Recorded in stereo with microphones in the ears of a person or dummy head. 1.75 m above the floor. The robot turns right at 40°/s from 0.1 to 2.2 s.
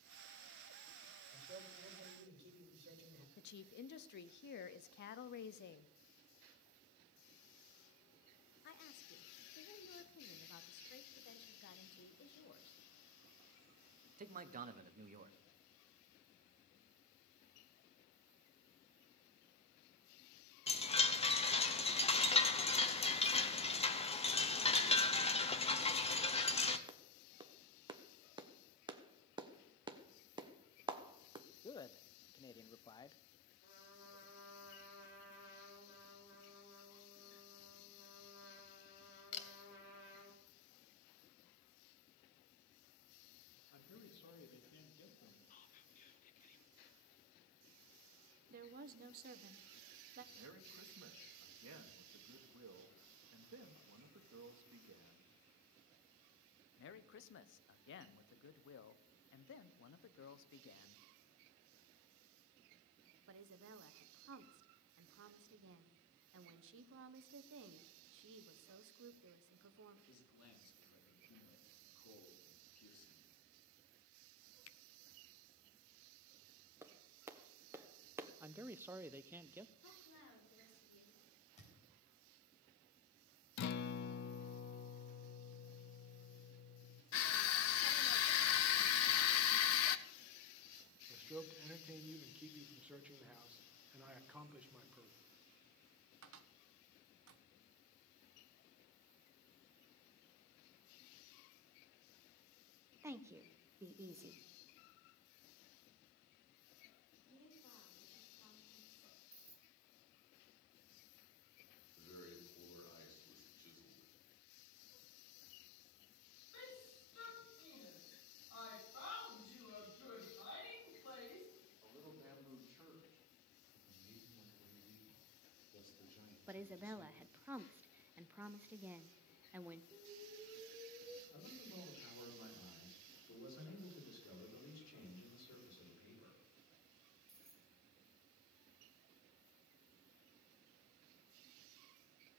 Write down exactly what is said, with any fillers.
The chief industry here is cattle raising. I ask you, to hear your opinion about the scrape the venture got into is yours. Take Mike Donovan of New York. Good, the Canadian replied. I'm really sorry they can't get them. There was no servant. That Merry Christmas again with the goodwill, and then one of the girls began. Merry Christmas again with the goodwill, and then one of the girls began. But Isabella had promised and promised again, and when she promised a thing, she was so scrupulous in performance. His glance was like a keen, cold, and piercing. I'm very sorry they can't get. How loud the rest of you? I strove to entertain you and keep you from searching the house, and I accomplished my purpose. Thank you. Be easy. The very polar ice was chiseled. Mister Enid, I found you a good hiding place. A little bamboo church. But Isabella had promised and promised again, and when I looked with all the power of my mind, but was unable to discover the least change in the surface of the paper.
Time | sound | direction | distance
1.3 | a man speaking | 155° right | 3.5 m
3.4 | a woman speaking | 50° left (ahead or behind) | 0.6 m
8.6 | a woman speaking | 55° left (ahead or behind) | 1.1 m
14.2 | a man speaking | 45° right (ahead or behind) | 0.9 m
20.7 | a chime | 25° left (ahead or behind) | 0.9 m
26.9 | a clap | 25° right (ahead or behind) | 0.9 m
31.6 | a man speaking | 25° left (ahead or behind) | 0.5 m
33.6 | a trumpet | 60° left (ahead or behind) | 5.5 m
39.3 | a camera shutter | 70° left (ahead or behind) | 3 m
43.7 | a man speaking | 75° left (ahead or behind) | 2.5 m
45.5 | whispering | 50° left (ahead or behind) | 1.6 m
48.5 | a woman speaking | 45° right (ahead or behind) | 1.0 m
50.3 | a man speaking | 75° right (ahead or behind) | 1.4 m
56.8 | a man speaking | 65° left (ahead or behind) | 1.0 m
63.3 | a woman speaking | 70° right (ahead or behind) | 1.0 m
70.1 | a man speaking | 85° left | 5 m
74.7 | a finger snap | 70° left (ahead or behind) | 0.6 m
76.8 | a clap | 10° right (ahead or behind) | 1.1 m
78.4 | a man speaking | 10° right (ahead or behind) | 0.6 m
79.8 | a woman speaking | 70° left (ahead or behind) | 6 m
81.6 | a thud | 35° left (ahead or behind) | 5.5 m
83.6 | a guitar | 60° left (ahead or behind) | 0.7 m
87.1 | crushing | 75° left (ahead or behind) | 1.0 m
91.1 | a man speaking | 5° right (ahead or behind) | 1.3 m
96.2 | a cupboard door | 70° right (ahead or behind) | 1.1 m
103.0 | a woman speaking | 15° right (ahead or behind) | 0.9 m
107.3 | a woman speaking | 25° left (ahead or behind) | 7.5 m
109.3 | keys jangling | 10° right (ahead or behind) | 1.2 m
112.0 | a man speaking | 20° left (ahead or behind) | 7 m
116.5 | a shout | 60° left (ahead or behind) | 7.5 m
121.8 | a man speaking | 10° right (ahead or behind) | 4.5 m
123.7 | a man speaking | 40° left (ahead or behind) | 4.5 m
126.5 | a woman speaking | 10° right (ahead or behind) | 0.6 m
129.9 | an explosion | 20° right (ahead or behind) | 2.5 m
131.3 | a man speaking | 65° left (ahead or behind) | 6.5 m
137.3 | keys jangling | centre (ahead or behind) | 1.5 m